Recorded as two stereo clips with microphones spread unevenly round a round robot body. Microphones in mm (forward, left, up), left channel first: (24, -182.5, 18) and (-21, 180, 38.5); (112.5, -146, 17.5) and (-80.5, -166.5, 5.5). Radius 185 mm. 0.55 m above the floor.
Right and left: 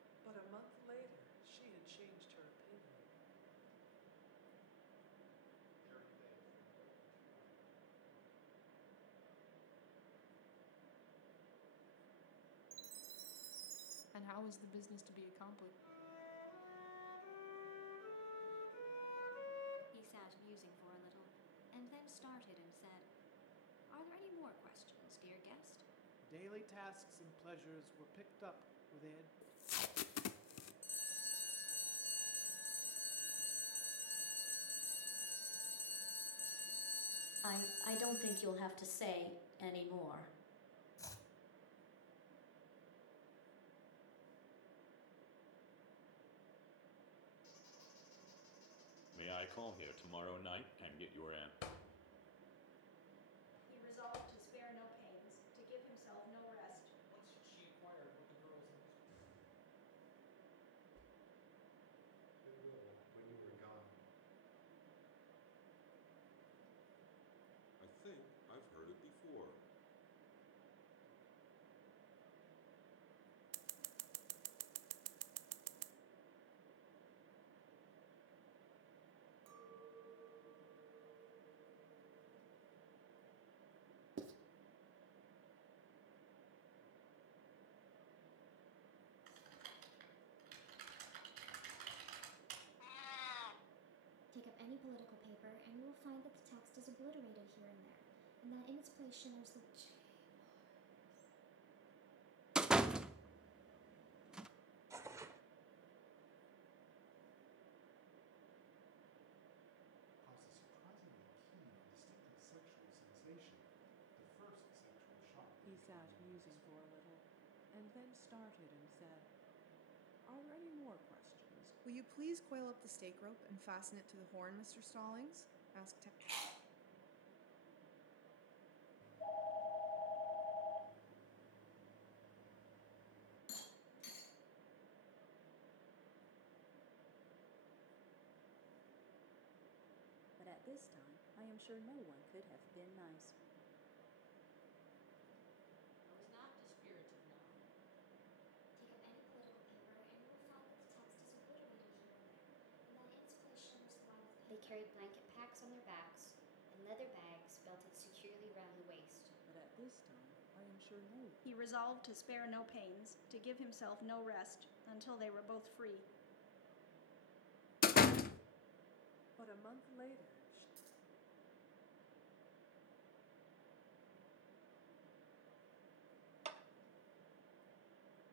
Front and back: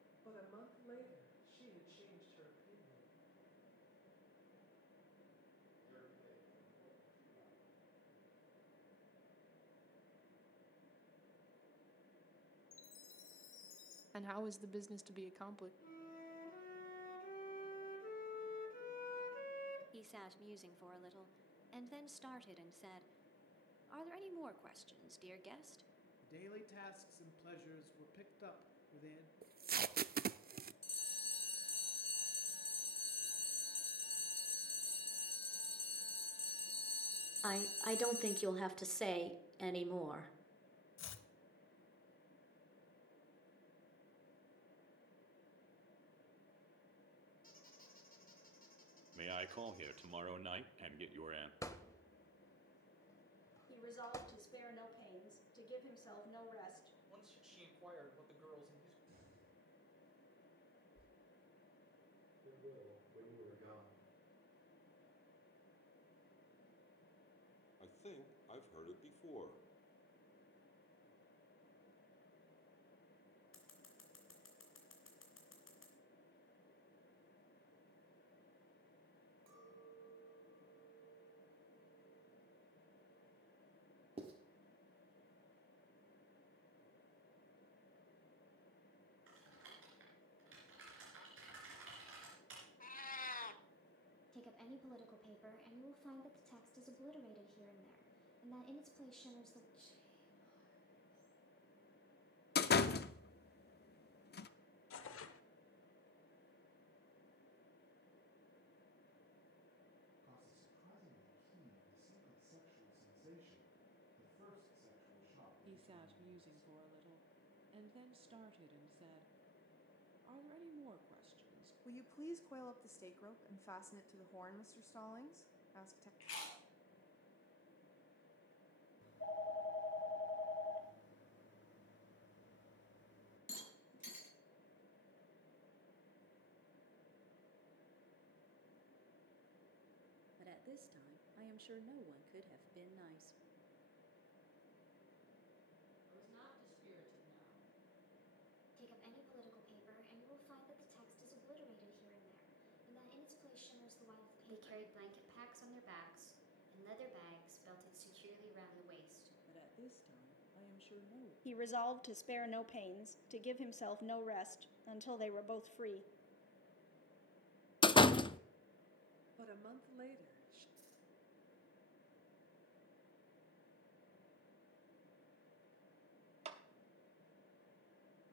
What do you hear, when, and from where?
0.2 s a woman speaking: 85° left, 2.5 m
5.8 s a man speaking: 85° left, 7 m
12.7 s a chime: 40° left, 0.6 m
14.1 s a woman speaking: 85° right, 0.9 m
15.8 s a flute: 40° right, 3 m
19.9 s a woman speaking: 90° right, 1.2 m
26.2 s a man speaking: 5° left, 1.0 m
29.4 s tape being pulled: 130° right, 0.6 m
30.8 s a bell: 10° right, 0.8 m
37.4 s a woman speaking: 80° right, 1.9 m
41.0 s chopping: straight ahead, 0.7 m
47.4 s a squeak: 40° right, 3 m
49.1 s a man speaking: 145° right, 1.0 m
51.6 s a thud: 70° right, 1.2 m
53.7 s a woman speaking: 60° right, 6 m
57.1 s a man speaking: 90° right, 3 m
59.1 s an explosion: 135° right, 6 m
61.0 s a whoosh: 70° left, 8 m
62.4 s a man speaking: 115° left, 7 m
67.8 s a man speaking: 45° right, 1.6 m
73.5 s scissors: 65° left, 0.7 m
79.5 s a clink: 150° left, 2 m
84.2 s writing: 145° left, 1.5 m
89.3 s typing on a keyboard: 130° left, 3 m
92.8 s a cat meowing: 40° right, 1.1 m
94.3 s a woman speaking: 95° left, 1.2 m
99.7 s whispering: 95° left, 5.5 m
102.5 s a door slam: 5° left, 0.6 m
104.9 s tearing paper: 15° left, 0.6 m
110.2 s a man speaking: 115° left, 5 m
115.7 s a woman speaking: straight behind, 0.7 m
121.8 s a woman speaking: 70° left, 0.6 m
126.2 s chewing: 20° left, 3.5 m
129.0 s a phone ringing: 15° right, 1.6 m
133.5 s a rattle: 40° right, 8.5 m
140.4 s a woman speaking: straight behind, 1.0 m
146.1 s a woman speaking: 135° left, 4 m
148.8 s a woman speaking: 80° right, 9 m
154.5 s a woman speaking: 170° left, 2.5 m
159.5 s a woman speaking: 25° left, 1.1 m
161.4 s a woman speaking: 45° right, 0.9 m
167.8 s a door slam: 45° right, 0.5 m
169.4 s a woman speaking: 160° right, 1.2 m
170.8 s scissors: 115° left, 6 m
176.4 s a clap: 165° left, 0.7 m